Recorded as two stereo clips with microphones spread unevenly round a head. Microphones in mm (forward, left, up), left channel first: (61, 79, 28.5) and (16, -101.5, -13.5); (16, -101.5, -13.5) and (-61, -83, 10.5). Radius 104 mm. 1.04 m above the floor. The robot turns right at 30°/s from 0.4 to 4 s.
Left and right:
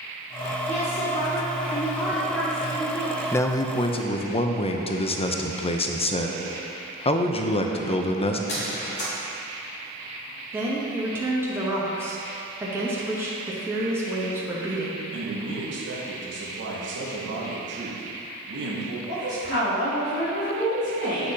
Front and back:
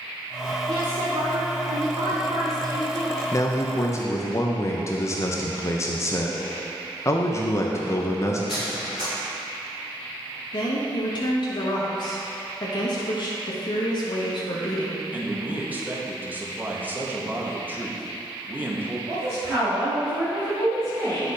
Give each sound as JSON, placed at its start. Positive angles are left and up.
{"t": 0.7, "sound": "a woman speaking", "azimuth_deg": 130, "distance_m": 0.9}
{"t": 3.3, "sound": "a man speaking", "azimuth_deg": -10, "distance_m": 0.5}
{"t": 8.5, "sound": "a squeak", "azimuth_deg": 50, "distance_m": 2.5}
{"t": 10.5, "sound": "a woman speaking", "azimuth_deg": -30, "distance_m": 1.0}
{"t": 15.1, "sound": "a man speaking", "azimuth_deg": -120, "distance_m": 1.5}
{"t": 19.1, "sound": "a woman speaking", "azimuth_deg": 125, "distance_m": 2.5}